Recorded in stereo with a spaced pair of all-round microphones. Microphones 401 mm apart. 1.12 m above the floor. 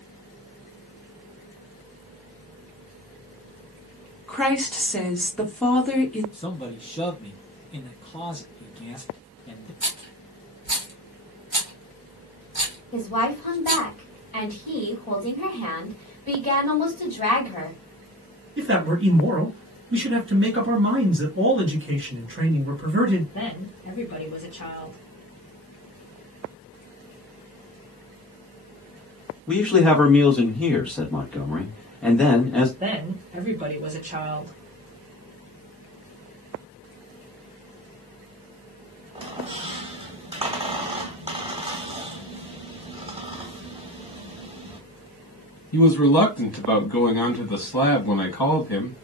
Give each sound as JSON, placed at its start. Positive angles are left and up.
{"t": 4.3, "sound": "a woman speaking", "side_deg": 0, "distance_m": 1.5}
{"t": 6.3, "sound": "a man speaking", "side_deg": 15, "distance_m": 0.9}
{"t": 9.8, "sound": "a rattle", "side_deg": -45, "distance_m": 1.1}
{"t": 12.9, "sound": "a woman speaking", "side_deg": 25, "distance_m": 1.9}
{"t": 18.6, "sound": "a man speaking", "side_deg": -30, "distance_m": 1.4}
{"t": 23.3, "sound": "a woman speaking", "side_deg": 45, "distance_m": 1.2}
{"t": 29.5, "sound": "a man speaking", "side_deg": 5, "distance_m": 1.2}
{"t": 32.8, "sound": "a woman speaking", "side_deg": -20, "distance_m": 1.2}
{"t": 39.1, "sound": "a squeak", "side_deg": -15, "distance_m": 0.8}
{"t": 45.7, "sound": "a man speaking", "side_deg": 65, "distance_m": 1.2}